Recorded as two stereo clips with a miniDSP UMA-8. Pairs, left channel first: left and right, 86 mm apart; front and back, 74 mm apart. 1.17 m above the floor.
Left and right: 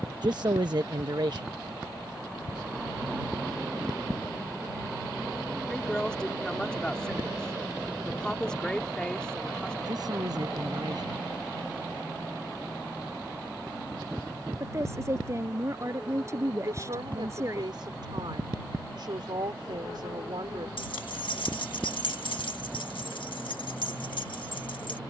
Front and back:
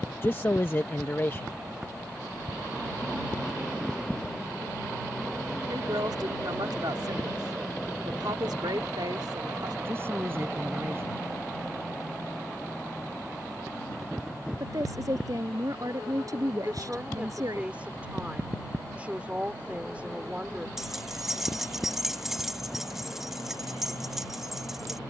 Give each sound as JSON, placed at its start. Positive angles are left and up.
{"t": 0.2, "sound": "a man speaking", "azimuth_deg": -60}
{"t": 5.7, "sound": "a woman speaking", "azimuth_deg": 170}
{"t": 9.8, "sound": "a man speaking", "azimuth_deg": -125}
{"t": 14.6, "sound": "a woman speaking", "azimuth_deg": -145}
{"t": 16.6, "sound": "a woman speaking", "azimuth_deg": -110}
{"t": 20.8, "sound": "keys jangling", "azimuth_deg": 95}